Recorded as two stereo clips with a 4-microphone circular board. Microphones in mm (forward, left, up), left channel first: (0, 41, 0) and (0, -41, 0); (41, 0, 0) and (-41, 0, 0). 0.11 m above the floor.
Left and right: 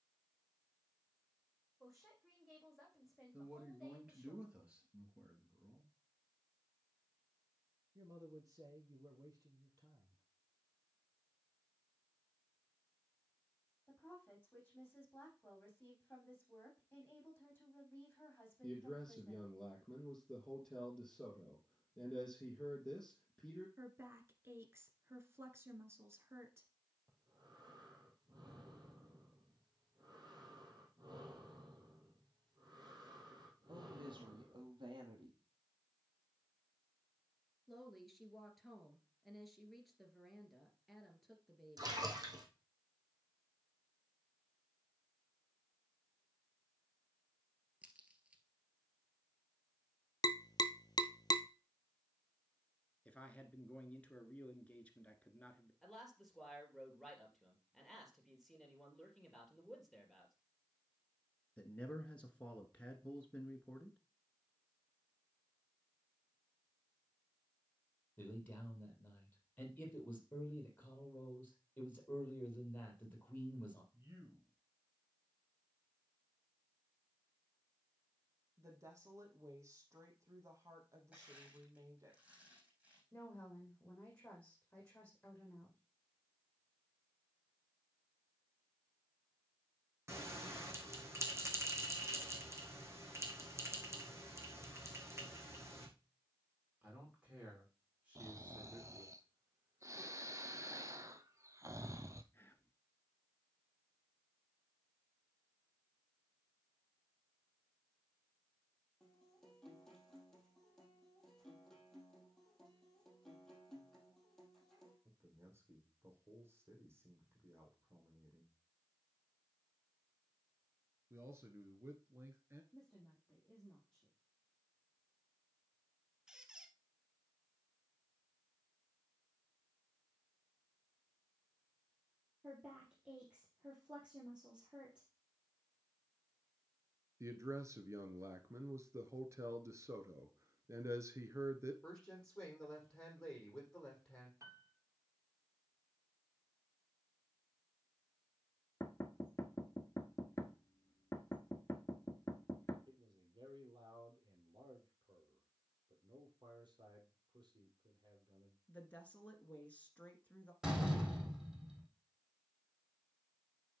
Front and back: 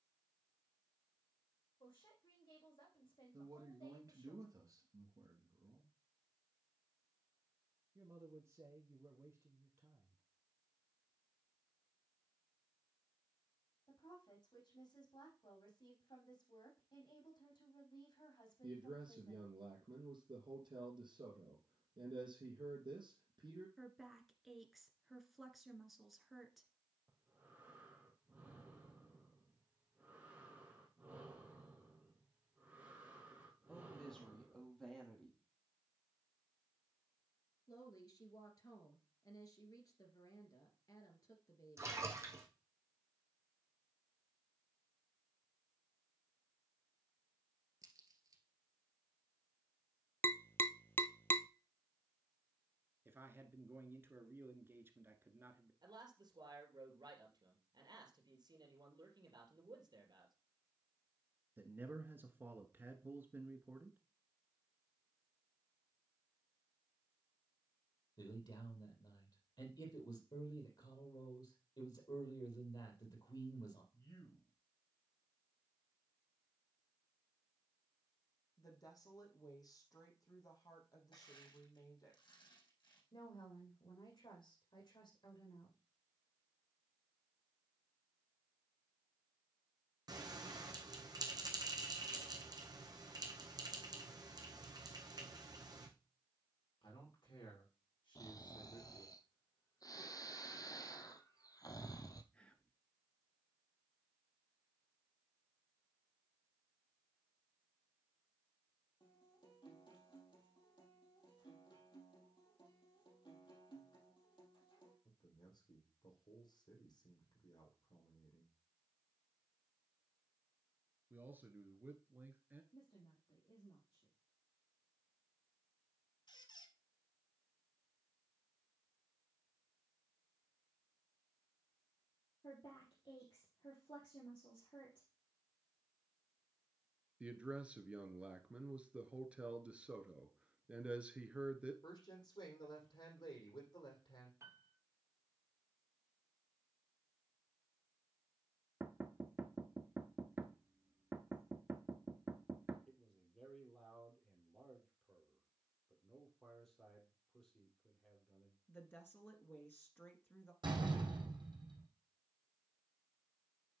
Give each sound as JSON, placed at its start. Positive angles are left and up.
{"t": 1.8, "sound": "a woman speaking", "azimuth_deg": 0, "distance_m": 6.0}
{"t": 3.3, "sound": "a man speaking", "azimuth_deg": -165, "distance_m": 2.0}
{"t": 8.0, "sound": "a man speaking", "azimuth_deg": -125, "distance_m": 2.5}
{"t": 13.9, "sound": "a woman speaking", "azimuth_deg": 20, "distance_m": 5.5}
{"t": 18.6, "sound": "a man speaking", "azimuth_deg": 165, "distance_m": 3.0}
{"t": 23.8, "sound": "a woman speaking", "azimuth_deg": -95, "distance_m": 1.4}
{"t": 27.1, "sound": "breathing", "azimuth_deg": -110, "distance_m": 3.0}
{"t": 33.7, "sound": "a woman speaking", "azimuth_deg": -85, "distance_m": 3.0}
{"t": 37.7, "sound": "a woman speaking", "azimuth_deg": 0, "distance_m": 2.5}
{"t": 41.8, "sound": "a splash", "azimuth_deg": -125, "distance_m": 2.0}
{"t": 47.8, "sound": "a crack", "azimuth_deg": -160, "distance_m": 1.7}
{"t": 50.2, "sound": "tapping", "azimuth_deg": 60, "distance_m": 0.6}
{"t": 53.0, "sound": "a man speaking", "azimuth_deg": 150, "distance_m": 1.6}
{"t": 55.8, "sound": "a man speaking", "azimuth_deg": 180, "distance_m": 3.0}
{"t": 61.6, "sound": "a man speaking", "azimuth_deg": 150, "distance_m": 1.2}
{"t": 68.2, "sound": "a man speaking", "azimuth_deg": 25, "distance_m": 3.5}
{"t": 73.9, "sound": "a man speaking", "azimuth_deg": -30, "distance_m": 4.5}
{"t": 78.6, "sound": "a woman speaking", "azimuth_deg": -40, "distance_m": 3.5}
{"t": 81.1, "sound": "crushing", "azimuth_deg": -15, "distance_m": 6.5}
{"t": 83.1, "sound": "a woman speaking", "azimuth_deg": 15, "distance_m": 4.5}
{"t": 90.1, "sound": "a bell", "azimuth_deg": -145, "distance_m": 2.0}
{"t": 96.8, "sound": "a man speaking", "azimuth_deg": -15, "distance_m": 6.0}
{"t": 98.2, "sound": "snoring", "azimuth_deg": -40, "distance_m": 0.8}
{"t": 102.3, "sound": "whispering", "azimuth_deg": 60, "distance_m": 1.2}
{"t": 109.0, "sound": "a guitar", "azimuth_deg": 5, "distance_m": 3.5}
{"t": 115.0, "sound": "a man speaking", "azimuth_deg": -30, "distance_m": 4.5}
{"t": 121.1, "sound": "a man speaking", "azimuth_deg": -125, "distance_m": 1.4}
{"t": 122.7, "sound": "a woman speaking", "azimuth_deg": 5, "distance_m": 4.0}
{"t": 126.3, "sound": "a squeak", "azimuth_deg": -10, "distance_m": 0.9}
{"t": 132.4, "sound": "a woman speaking", "azimuth_deg": -15, "distance_m": 3.0}
{"t": 137.2, "sound": "a man speaking", "azimuth_deg": -110, "distance_m": 1.3}
{"t": 141.8, "sound": "a woman speaking", "azimuth_deg": 10, "distance_m": 5.5}
{"t": 144.4, "sound": "a piano", "azimuth_deg": -135, "distance_m": 1.1}
{"t": 148.8, "sound": "knocking", "azimuth_deg": 125, "distance_m": 1.2}
{"t": 152.9, "sound": "a man speaking", "azimuth_deg": -85, "distance_m": 3.5}
{"t": 158.7, "sound": "a woman speaking", "azimuth_deg": 40, "distance_m": 1.5}
{"t": 160.6, "sound": "a door slam", "azimuth_deg": -170, "distance_m": 3.0}